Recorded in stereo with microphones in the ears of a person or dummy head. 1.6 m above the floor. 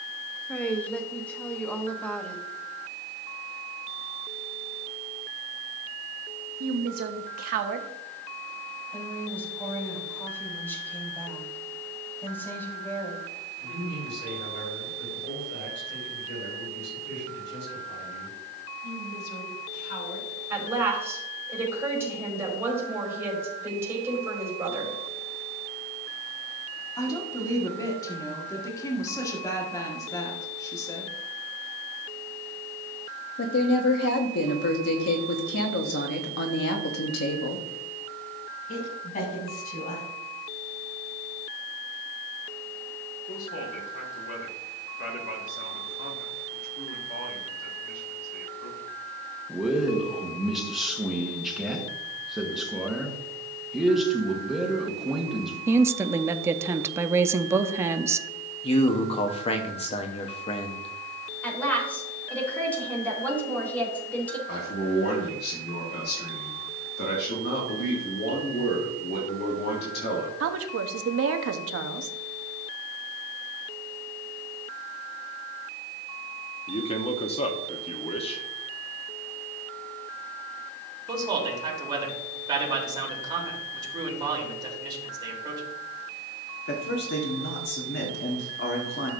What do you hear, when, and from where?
0.5 s a woman speaking: 10° left (ahead or behind), 1.0 m
6.6 s a woman speaking: 55° right (ahead or behind), 0.9 m
8.9 s a woman speaking: 10° left (ahead or behind), 4 m
13.6 s a man speaking: 70° left (ahead or behind), 4 m
18.8 s a woman speaking: 55° left (ahead or behind), 3 m
20.5 s a woman speaking: 15° right (ahead or behind), 4.5 m
27.0 s a woman speaking: 15° left (ahead or behind), 1.4 m
33.4 s a woman speaking: 65° left (ahead or behind), 1.1 m
38.7 s a woman speaking: 55° left (ahead or behind), 5 m
43.3 s a man speaking: 70° left (ahead or behind), 2.5 m
49.5 s a man speaking: centre (ahead or behind), 0.9 m
55.7 s a woman speaking: 15° right (ahead or behind), 0.6 m
58.6 s a man speaking: 35° left (ahead or behind), 0.8 m
61.4 s a woman speaking: 10° left (ahead or behind), 3.5 m
64.5 s a man speaking: 55° left (ahead or behind), 1.9 m
70.4 s a woman speaking: 85° right, 0.9 m
76.7 s a man speaking: 30° left (ahead or behind), 1.0 m
81.1 s a man speaking: 25° right (ahead or behind), 3 m
86.7 s a man speaking: 65° left (ahead or behind), 1.3 m